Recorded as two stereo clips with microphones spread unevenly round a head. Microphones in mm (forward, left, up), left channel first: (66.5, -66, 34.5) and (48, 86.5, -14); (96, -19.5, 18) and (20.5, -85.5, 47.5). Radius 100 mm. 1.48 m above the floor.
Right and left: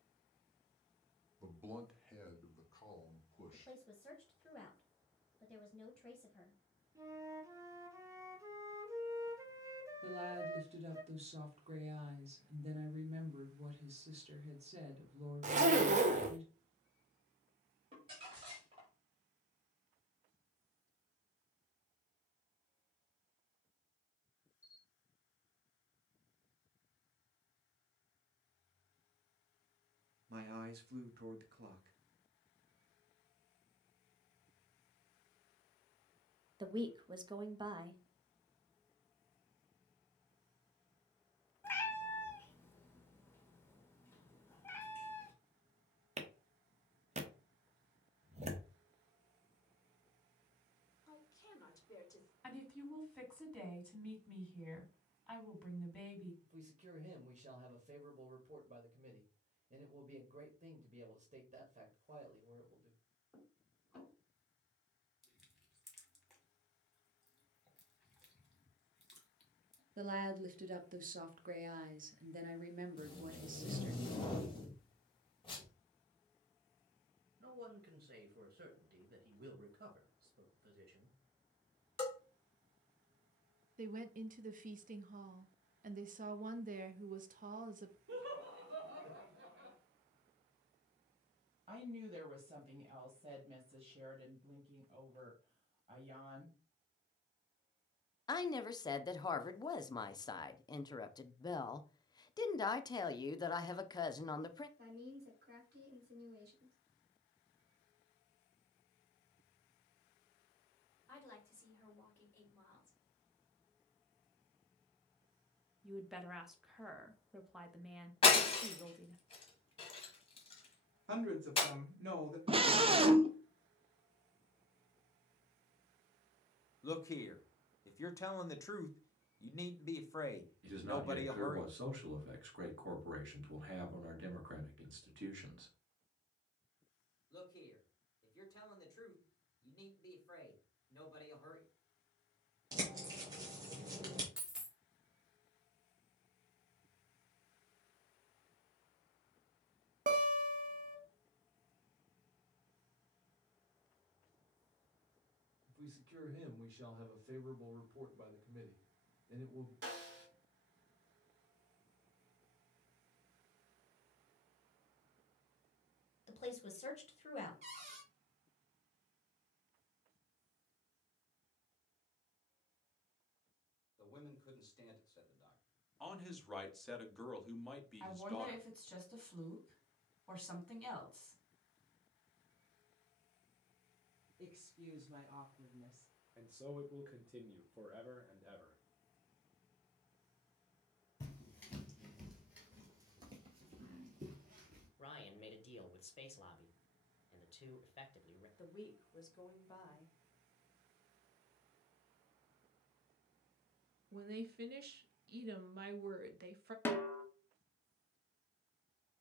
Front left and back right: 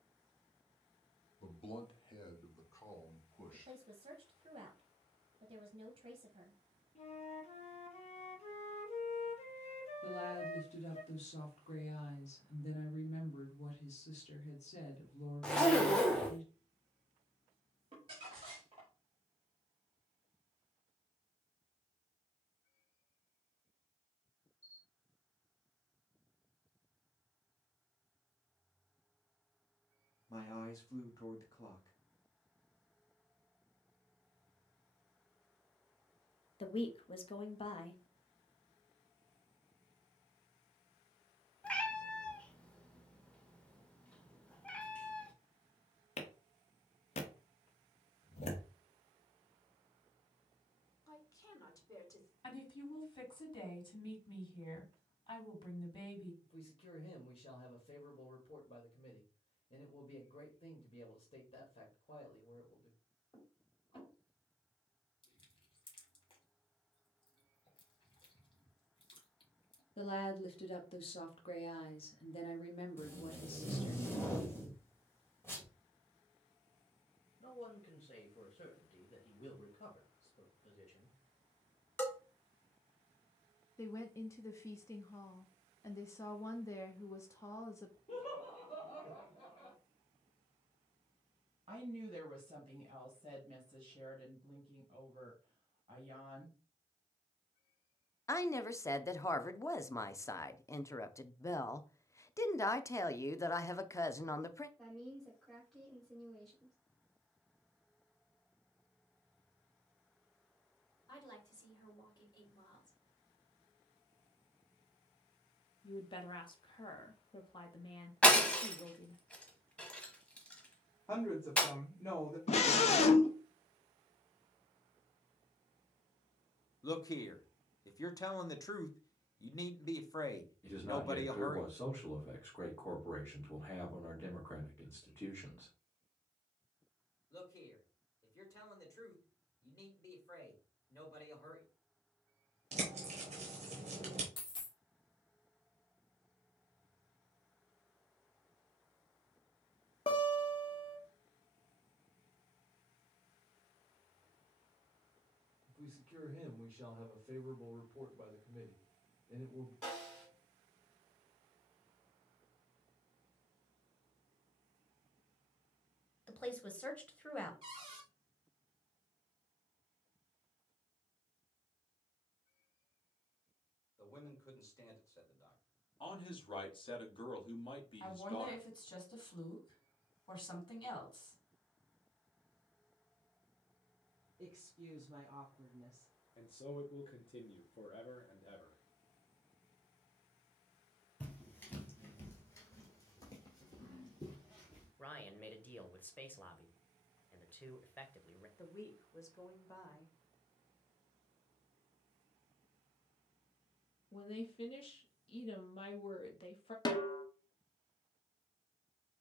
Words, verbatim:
The blunt head of the column pushed. The place was searched throughout, but there was no trace of her. The lad lifted up those soft gray eyes, and then I remembered what his sister had said of Lord. My eyes flew toward the clock. The week was going by. Bear to and if you will fix a day to meet me here, I will bring the baby. If we secure him, we shall have a favorable report by the committee, and it will be a great thing to be able to state that fact quietly where it will do. The lad lifted up those soft gray eyes, and then I remembered what his sister had. No one can say for a certainty that he will recover, spoke the physician. They went into the feasting hall, and they saw one there who was tall as a... I knew there was something else, said Missus Sheridan, blinking over a yawn. I never said that Harvard was my side, interrupted Belle. Didn't I tell you that I have a cousin on the print... By means of crafty insinuations. I'd like to see her walking eight miles. You would better ask her, replied the man. Hundreds of them know that... Look here. If you're telling the truth, you needn't be afraid. It is not yet clear what social effects great corporations will have on our democratic institutions. Look here. If you're telling the truth, you needn't be afraid. Nobody will hurt you. If we secure him, we shall have a favorable report by the committee, and it will... The place was searched throughout. The women couldn't stand it, said the doctor. On his right sat a girl who might be his daughter. I wonder if it's just a fluke or something else. Excuse my awkwardness. And so it will continue forever and ever. Ryan made a deal with Space Lobby, and the two effectively ripped. The week was going by. When they finish, eat 'em, my word, they fr-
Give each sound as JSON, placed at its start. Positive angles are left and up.
{"t": 1.4, "sound": "a man speaking", "azimuth_deg": 30, "distance_m": 1.4}
{"t": 3.5, "sound": "a woman speaking", "azimuth_deg": -155, "distance_m": 0.7}
{"t": 7.0, "sound": "a flute", "azimuth_deg": 25, "distance_m": 0.9}
{"t": 10.0, "sound": "a woman speaking", "azimuth_deg": 45, "distance_m": 1.1}
{"t": 15.4, "sound": "a zipper", "azimuth_deg": 115, "distance_m": 0.6}
{"t": 17.9, "sound": "crumpling", "azimuth_deg": 160, "distance_m": 1.5}
{"t": 24.6, "sound": "a camera shutter", "azimuth_deg": -20, "distance_m": 2.5}
{"t": 30.3, "sound": "a man speaking", "azimuth_deg": 105, "distance_m": 0.9}
{"t": 36.6, "sound": "a woman speaking", "azimuth_deg": 45, "distance_m": 0.8}
{"t": 41.6, "sound": "a cat meowing", "azimuth_deg": -55, "distance_m": 0.7}
{"t": 46.2, "sound": "a clap", "azimuth_deg": 50, "distance_m": 0.9}
{"t": 51.1, "sound": "a woman speaking", "azimuth_deg": -10, "distance_m": 2.0}
{"t": 52.4, "sound": "a woman speaking", "azimuth_deg": -5, "distance_m": 2.5}
{"t": 56.4, "sound": "a man speaking", "azimuth_deg": 60, "distance_m": 1.2}
{"t": 63.3, "sound": "dishes clattering", "azimuth_deg": 0, "distance_m": 2.5}
{"t": 65.2, "sound": "crushing", "azimuth_deg": 10, "distance_m": 2.0}
{"t": 70.0, "sound": "a woman speaking", "azimuth_deg": 70, "distance_m": 0.9}
{"t": 73.0, "sound": "tape being pulled", "azimuth_deg": -25, "distance_m": 2.0}
{"t": 77.4, "sound": "a man speaking", "azimuth_deg": 80, "distance_m": 1.3}
{"t": 82.0, "sound": "a bell", "azimuth_deg": -35, "distance_m": 2.5}
{"t": 83.8, "sound": "a woman speaking", "azimuth_deg": 95, "distance_m": 0.6}
{"t": 88.1, "sound": "laughter", "azimuth_deg": 100, "distance_m": 1.2}
{"t": 91.7, "sound": "a woman speaking", "azimuth_deg": 160, "distance_m": 1.7}
{"t": 98.3, "sound": "a woman speaking", "azimuth_deg": -25, "distance_m": 0.6}
{"t": 104.8, "sound": "a woman speaking", "azimuth_deg": 125, "distance_m": 1.9}
{"t": 111.1, "sound": "a woman speaking", "azimuth_deg": -5, "distance_m": 2.0}
{"t": 115.8, "sound": "a woman speaking", "azimuth_deg": 15, "distance_m": 0.9}
{"t": 118.2, "sound": "breaking glass", "azimuth_deg": -45, "distance_m": 1.3}
{"t": 121.1, "sound": "a woman speaking", "azimuth_deg": 120, "distance_m": 1.4}
{"t": 122.5, "sound": "a scream", "azimuth_deg": 40, "distance_m": 0.8}
{"t": 126.8, "sound": "a man speaking", "azimuth_deg": -5, "distance_m": 0.8}
{"t": 130.6, "sound": "a man speaking", "azimuth_deg": 120, "distance_m": 1.4}
{"t": 137.3, "sound": "a man speaking", "azimuth_deg": -15, "distance_m": 2.5}
{"t": 142.7, "sound": "a bird", "azimuth_deg": 170, "distance_m": 0.8}
{"t": 144.4, "sound": "a dropped coin", "azimuth_deg": 0, "distance_m": 1.7}
{"t": 150.1, "sound": "a guitar", "azimuth_deg": 80, "distance_m": 0.8}
{"t": 155.7, "sound": "a man speaking", "azimuth_deg": 130, "distance_m": 1.7}
{"t": 159.8, "sound": "a snare drum", "azimuth_deg": 135, "distance_m": 1.7}
{"t": 166.3, "sound": "a woman speaking", "azimuth_deg": -35, "distance_m": 1.4}
{"t": 167.6, "sound": "a cupboard door", "azimuth_deg": 160, "distance_m": 0.8}
{"t": 174.0, "sound": "a man speaking", "azimuth_deg": -15, "distance_m": 2.0}
{"t": 176.0, "sound": "a man speaking", "azimuth_deg": 5, "distance_m": 1.3}
{"t": 178.0, "sound": "a woman speaking", "azimuth_deg": 0, "distance_m": 2.5}
{"t": 184.4, "sound": "a woman speaking", "azimuth_deg": 150, "distance_m": 0.8}
{"t": 186.4, "sound": "a man speaking", "azimuth_deg": 5, "distance_m": 0.7}
{"t": 191.2, "sound": "footsteps", "azimuth_deg": -50, "distance_m": 1.9}
{"t": 195.0, "sound": "a man speaking", "azimuth_deg": -35, "distance_m": 1.2}
{"t": 198.6, "sound": "a woman speaking", "azimuth_deg": -25, "distance_m": 1.7}
{"t": 204.1, "sound": "a woman speaking", "azimuth_deg": 85, "distance_m": 0.7}
{"t": 206.8, "sound": "a snare drum", "azimuth_deg": -10, "distance_m": 0.7}